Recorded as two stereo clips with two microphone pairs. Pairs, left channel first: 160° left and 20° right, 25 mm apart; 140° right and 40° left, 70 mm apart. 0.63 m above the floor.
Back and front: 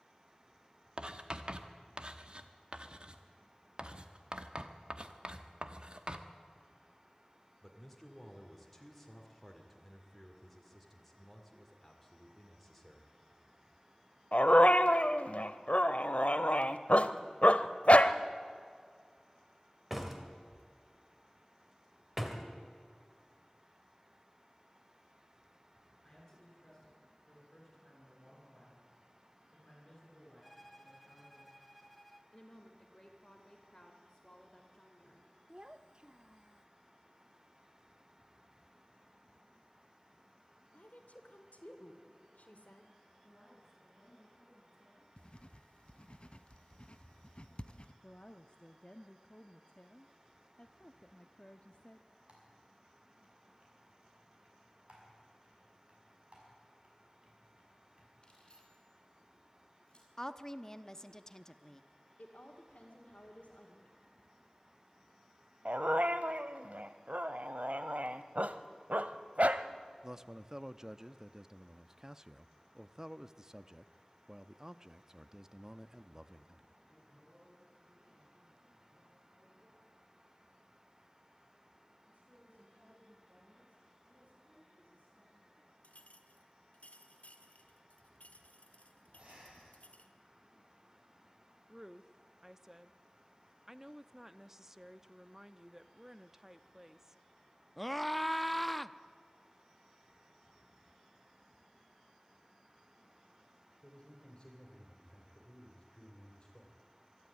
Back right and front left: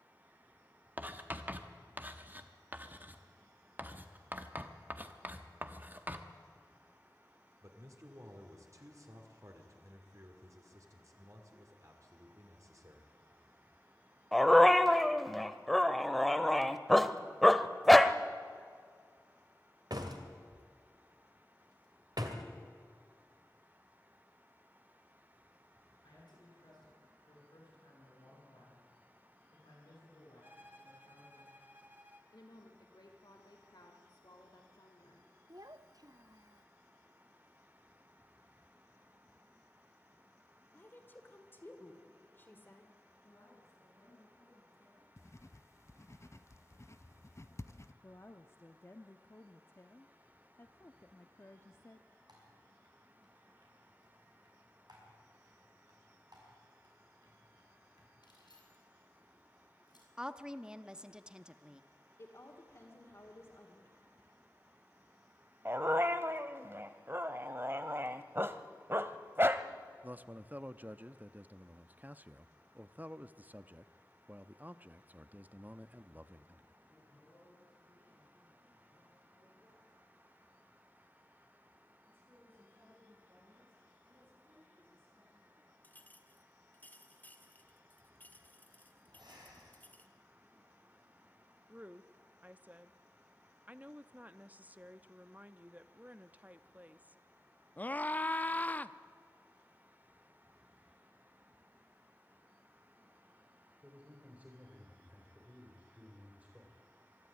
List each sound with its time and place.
1.0 s writing: 5° right, 1.1 m
7.6 s a man speaking: 75° left, 2.0 m
14.3 s a dog barking: 130° left, 0.8 m
19.9 s a door slam: 60° left, 2 m
26.0 s a man speaking: 130° right, 9.5 m
30.4 s a violin: 80° left, 1.3 m
32.3 s a woman speaking: 140° right, 2 m
35.5 s a child speaking: 30° left, 0.7 m
40.7 s a woman speaking: 160° left, 1.6 m
43.2 s a woman speaking: 95° right, 7 m
45.2 s writing: 175° right, 0.7 m
48.0 s a woman speaking: straight behind, 0.8 m
52.3 s typing on a keyboard: 20° left, 5.5 m
58.2 s keys jangling: 145° right, 5.5 m
60.2 s a woman speaking: 110° left, 0.8 m
62.2 s a woman speaking: straight behind, 2 m
65.7 s a dog barking: 15° right, 0.8 m
70.0 s a man speaking: 25° left, 0.6 m
76.8 s a man speaking: 70° right, 6.5 m
82.0 s a woman speaking: 20° right, 10 m
85.8 s a clink: 155° left, 1.3 m
89.1 s breathing: 25° left, 4.5 m
91.7 s a woman speaking: 35° left, 0.5 m
97.8 s a scream: 125° right, 0.5 m
103.8 s a man speaking: 110° left, 3 m